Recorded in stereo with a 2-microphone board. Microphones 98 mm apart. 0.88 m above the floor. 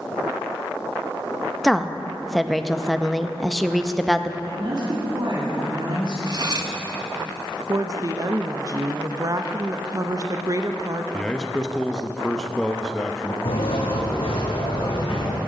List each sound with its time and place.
1.6 s a woman speaking: centre (ahead or behind), 0.6 m
4.4 s a woman speaking: 55° right (ahead or behind), 2.5 m
6.3 s cutlery clinking: 45° right (ahead or behind), 0.8 m
7.7 s a woman speaking: 40° right (ahead or behind), 0.6 m
11.1 s a man speaking: 5° left (ahead or behind), 0.6 m
13.4 s footsteps: 65° left (ahead or behind), 2 m; by 15.4 s 60° left (ahead or behind), 3 m